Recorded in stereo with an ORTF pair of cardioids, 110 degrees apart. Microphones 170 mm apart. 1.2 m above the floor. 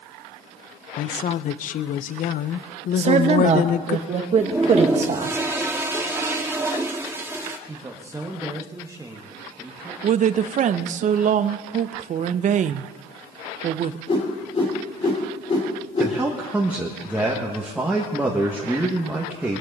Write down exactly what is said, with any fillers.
I saw that she was young, little Serve more them than up a good liquid pudding sauce. He felt so embarrassed and ashamed. Were they the friends so long hoped for in vain? Or would... And how comes it that of the five mothers reared in my cave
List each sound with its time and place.
1.0 s a woman speaking: 50° left, 0.5 m
3.0 s a woman speaking: 40° right, 1.4 m
4.4 s a toilet flushing: 15° right, 1.3 m
7.7 s a man speaking: 15° right, 1.2 m
10.0 s a woman speaking: 45° right, 0.7 m
14.1 s a whoosh: 30° left, 2.5 m
16.0 s a man speaking: 10° right, 1.6 m